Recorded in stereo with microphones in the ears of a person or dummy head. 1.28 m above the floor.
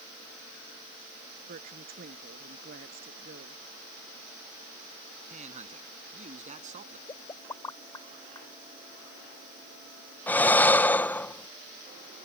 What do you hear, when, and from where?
1.5 s a woman speaking: 55° right (ahead or behind)
5.3 s a man speaking: 45° right (ahead or behind)
7.1 s a pop: 15° left (ahead or behind)
10.3 s breathing: 5° left (ahead or behind)